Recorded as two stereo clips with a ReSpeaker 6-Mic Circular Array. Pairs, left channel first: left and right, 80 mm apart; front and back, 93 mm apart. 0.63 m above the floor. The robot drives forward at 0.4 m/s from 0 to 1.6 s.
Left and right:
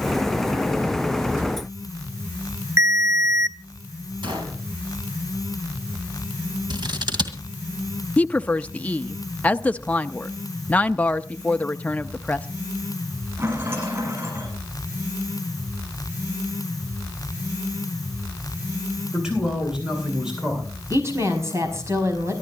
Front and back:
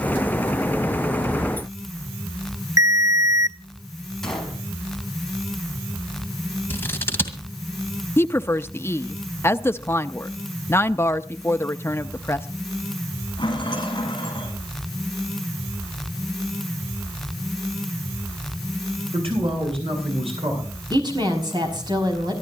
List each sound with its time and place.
2.8 s a ringtone: 135° right, 0.8 m
4.2 s a gunshot: 85° right, 5 m
6.7 s scissors: 65° right, 2 m
8.2 s a woman speaking: 35° left, 0.6 m
13.4 s a rattle: 40° right, 9.5 m
19.1 s a man speaking: 170° right, 9.5 m
20.9 s a woman speaking: 140° right, 5.5 m